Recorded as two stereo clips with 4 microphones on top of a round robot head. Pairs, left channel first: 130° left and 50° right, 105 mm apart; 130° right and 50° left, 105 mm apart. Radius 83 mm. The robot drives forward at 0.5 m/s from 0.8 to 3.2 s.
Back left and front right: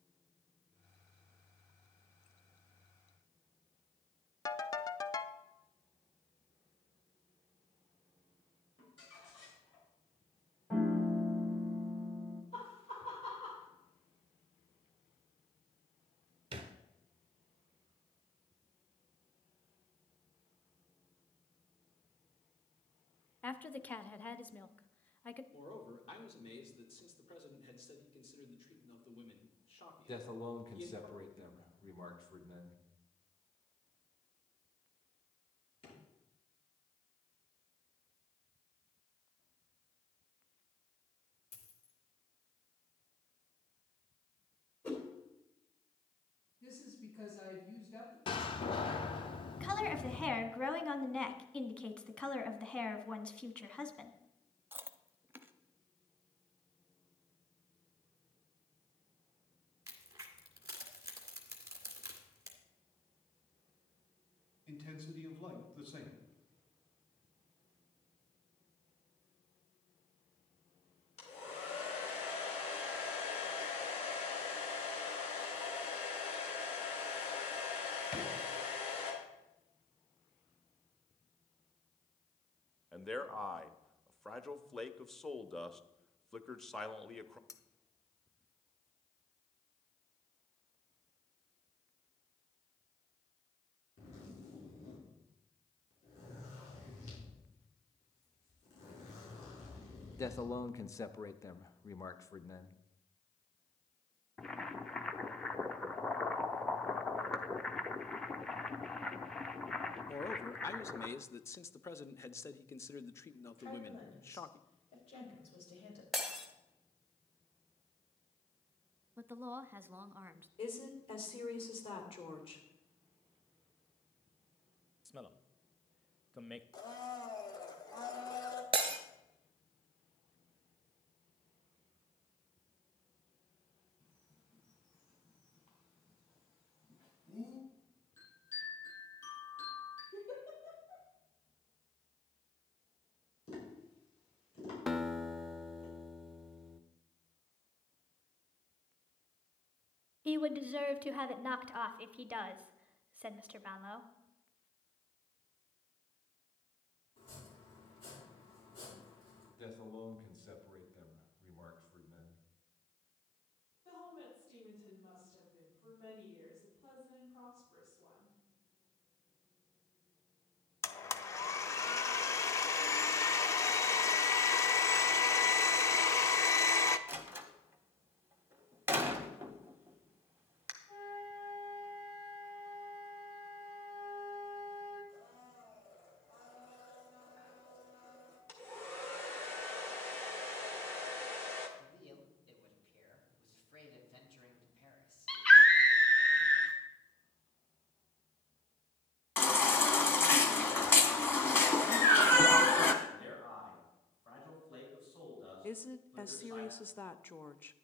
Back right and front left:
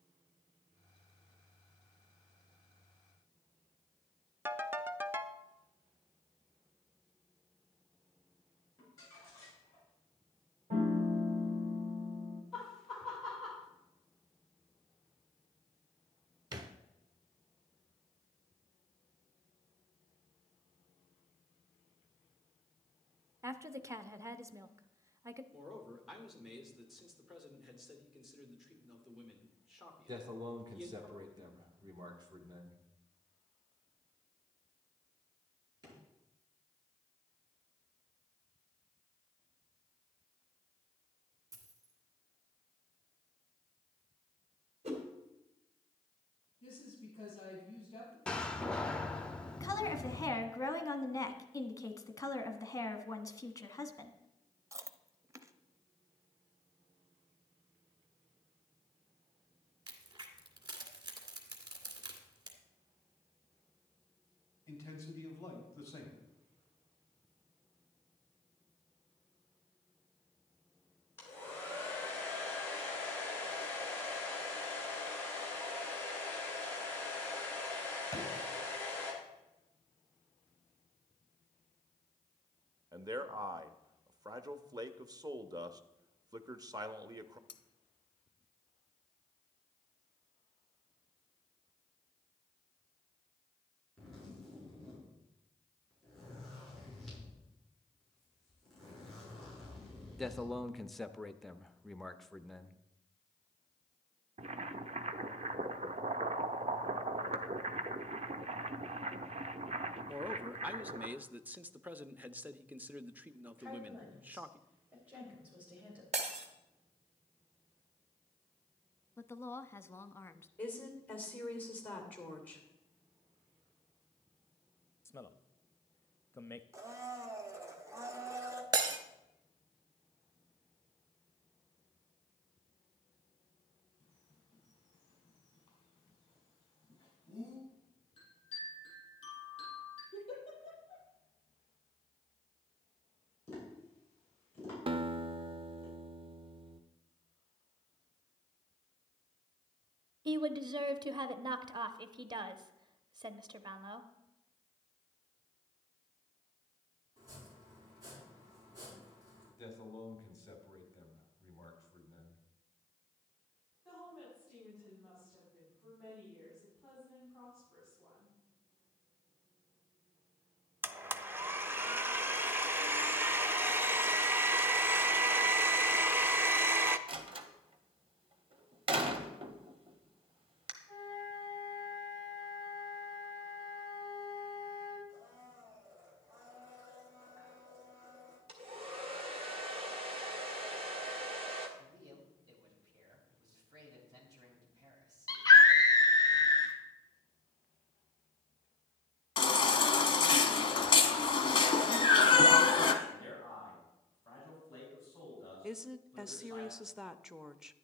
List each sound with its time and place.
4.5 s a ringtone: 105° left, 0.7 m
8.8 s crumpling: 165° left, 6.5 m
10.7 s a piano: 45° left, 1.6 m
12.5 s laughter: 140° left, 2.5 m
16.5 s a thud: 10° right, 0.7 m
23.4 s a woman speaking: 75° left, 0.8 m
25.5 s a man speaking: 135° left, 2.5 m
30.1 s a man speaking: 90° left, 1.8 m
35.8 s a drawer: 95° left, 4.5 m
41.5 s a dropped coin: 105° left, 2.0 m
44.8 s a whoosh: 60° left, 3 m
46.6 s a woman speaking: 165° right, 4.5 m
48.3 s a door slam: 145° left, 1.0 m
49.6 s a woman speaking: 155° right, 1.2 m
54.7 s chewing: 10° left, 0.7 m
59.9 s a crack: 10° left, 2 m
64.7 s a man speaking: 165° left, 4 m
71.2 s a hair dryer: 155° left, 3.5 m
78.1 s a drawer: 170° left, 3 m
82.9 s a man speaking: 50° left, 0.8 m
87.5 s cutlery clinking: 170° right, 0.7 m
94.0 s a zipper: 140° left, 6 m
100.2 s a man speaking: 140° left, 0.6 m
104.4 s boiling: 50° left, 0.7 m
110.1 s a man speaking: 105° left, 0.6 m
113.6 s a woman speaking: 120° left, 3.5 m
116.1 s breaking glass: 40° left, 1.4 m
119.2 s a woman speaking: 95° right, 0.6 m
120.6 s a woman speaking: 150° left, 2.5 m
125.0 s a man speaking: 135° right, 0.6 m
126.7 s a blender: 100° left, 1.6 m
128.7 s breaking glass: 5° right, 1.0 m
134.0 s a bird: 175° left, 4.5 m
138.2 s a chime: 165° right, 6.5 m
140.1 s a giggle: 170° right, 6.5 m
143.5 s tapping: 160° left, 6.5 m
144.9 s a guitar: 40° left, 0.6 m
150.2 s a woman speaking: 25° left, 0.8 m
157.2 s chopping: 95° left, 6 m
159.6 s a man speaking: 175° left, 2.5 m
163.8 s a woman speaking: 135° left, 6 m
170.8 s a blender: 100° left, 0.7 m
177.1 s a door slam: 20° left, 1.2 m
180.9 s a flute: 135° left, 6.5 m
185.1 s a blender: 110° left, 4.5 m
188.5 s a hair dryer: 65° left, 1.7 m
191.8 s a man speaking: 95° left, 3 m
195.3 s a scream: 155° right, 1.4 m
199.4 s a baby crying: 165° right, 1.3 m
203.0 s a man speaking: 165° left, 5.5 m
205.6 s a woman speaking: 120° left, 0.7 m